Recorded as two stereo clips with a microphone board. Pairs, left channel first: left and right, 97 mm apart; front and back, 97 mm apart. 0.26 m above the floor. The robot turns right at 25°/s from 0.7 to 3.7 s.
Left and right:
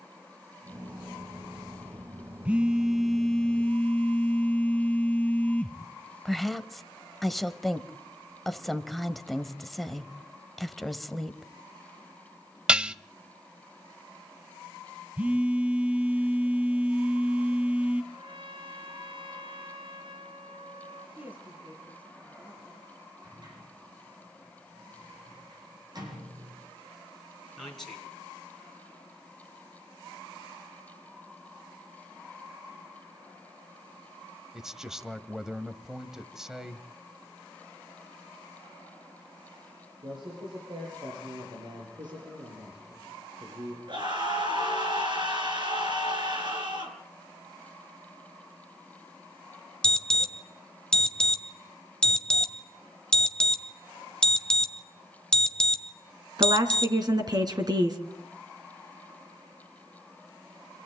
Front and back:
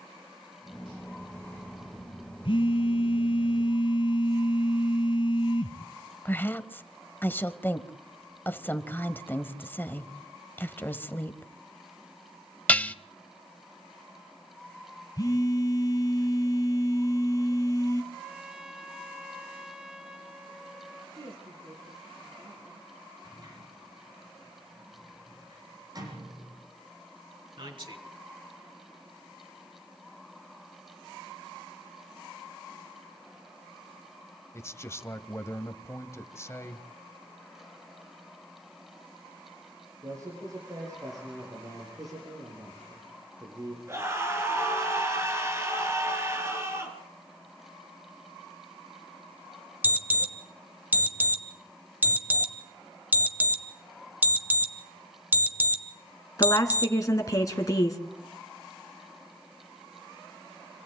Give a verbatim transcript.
Perhaps I shall think of some kind things to say after a sleep. Nineteen. It's just like weather on a point at, say... Joseph was a fair specimen of the land physical and mental. The view... The last figures on the page were these.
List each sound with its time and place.
2.5 s a phone buzzing: 15° right, 1.4 m; by 5.8 s 15° left, 1.4 m
6.2 s a woman speaking: 5° left, 1.1 m
12.7 s dishes clattering: 35° right, 0.6 m
15.2 s a phone buzzing: 20° right, 1.0 m
18.1 s a trumpet: 95° right, 2.5 m
21.2 s a woman speaking: 160° right, 2.5 m
23.2 s a sliding door: 135° right, 6.5 m
27.6 s a man speaking: 175° left, 3 m
34.5 s a man speaking: 10° right, 1.3 m
40.0 s a man speaking: 130° right, 7 m
43.9 s a scream: 120° right, 4.5 m
49.8 s an alarm: 155° left, 1.3 m
56.4 s a woman speaking: 50° right, 2.5 m